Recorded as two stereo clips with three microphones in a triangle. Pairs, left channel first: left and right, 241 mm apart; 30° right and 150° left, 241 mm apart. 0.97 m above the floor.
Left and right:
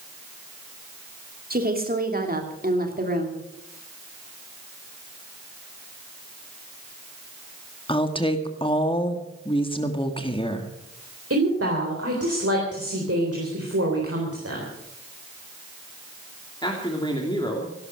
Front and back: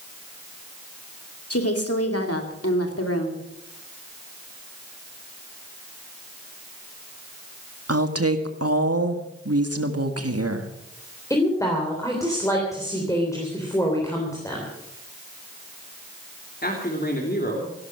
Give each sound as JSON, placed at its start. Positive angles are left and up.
{"t": 1.5, "sound": "a woman speaking", "azimuth_deg": -40, "distance_m": 3.0}
{"t": 7.9, "sound": "a woman speaking", "azimuth_deg": 155, "distance_m": 1.6}
{"t": 11.3, "sound": "a woman speaking", "azimuth_deg": -105, "distance_m": 3.5}
{"t": 16.6, "sound": "a man speaking", "azimuth_deg": 20, "distance_m": 3.0}